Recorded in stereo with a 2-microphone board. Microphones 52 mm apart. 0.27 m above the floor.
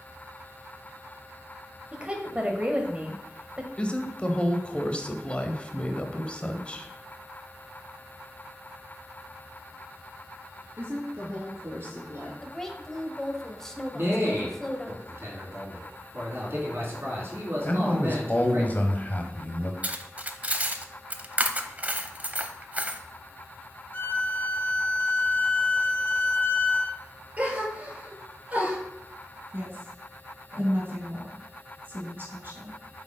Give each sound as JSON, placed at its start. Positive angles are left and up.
{"t": 1.9, "sound": "a woman speaking", "side_deg": -20, "distance_m": 1.0}
{"t": 3.8, "sound": "a woman speaking", "side_deg": 20, "distance_m": 0.9}
{"t": 10.8, "sound": "a woman speaking", "side_deg": -45, "distance_m": 3.5}
{"t": 12.4, "sound": "a woman speaking", "side_deg": 10, "distance_m": 1.0}
{"t": 13.9, "sound": "a man speaking", "side_deg": -45, "distance_m": 3.5}
{"t": 17.6, "sound": "a man speaking", "side_deg": 30, "distance_m": 1.2}
{"t": 19.8, "sound": "cutlery clinking", "side_deg": -30, "distance_m": 0.6}
{"t": 23.9, "sound": "a violin", "side_deg": 40, "distance_m": 0.9}
{"t": 27.4, "sound": "a gasp", "side_deg": -30, "distance_m": 1.8}
{"t": 29.5, "sound": "a woman speaking", "side_deg": -40, "distance_m": 2.5}